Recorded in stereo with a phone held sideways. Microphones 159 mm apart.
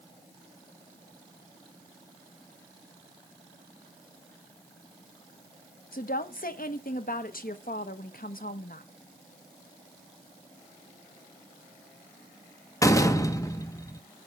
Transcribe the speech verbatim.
So don't say anything about it to your father when he comes home tonight.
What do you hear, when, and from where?
5.9 s a woman speaking: 60° left (ahead or behind), 0.9 m
12.8 s a door slam: 20° left (ahead or behind), 0.7 m